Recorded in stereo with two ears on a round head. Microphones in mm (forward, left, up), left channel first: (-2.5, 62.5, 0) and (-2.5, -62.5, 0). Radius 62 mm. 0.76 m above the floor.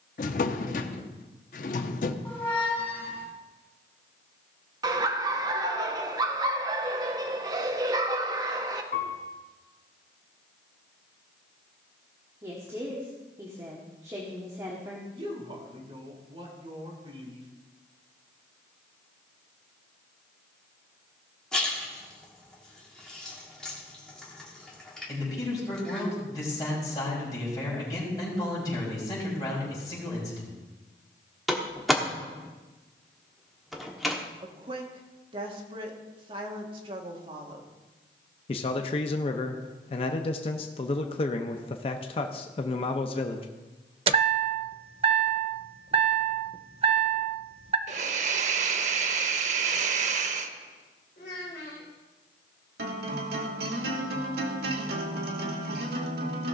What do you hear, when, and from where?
0.2 s a drawer: 60° left (ahead or behind), 0.7 m
2.2 s a squeak: 10° left (ahead or behind), 3.5 m
4.8 s laughter: 25° right (ahead or behind), 0.7 m
8.9 s a piano: 50° left (ahead or behind), 1.9 m
12.4 s a woman speaking: 20° right (ahead or behind), 1.4 m
15.1 s a man speaking: 35° right (ahead or behind), 3 m
21.5 s a splash: 5° left (ahead or behind), 2 m
25.1 s a man speaking: 25° left (ahead or behind), 5 m
31.5 s a door slam: centre (ahead or behind), 1.1 m
34.4 s a woman speaking: 35° right (ahead or behind), 1.6 m
38.5 s a man speaking: 40° left (ahead or behind), 0.7 m
44.1 s a chime: 40° right (ahead or behind), 0.5 m
47.9 s a hiss: 55° right (ahead or behind), 0.6 m
51.2 s a child speaking: 75° left (ahead or behind), 2 m
52.8 s a guitar: 80° right, 1.6 m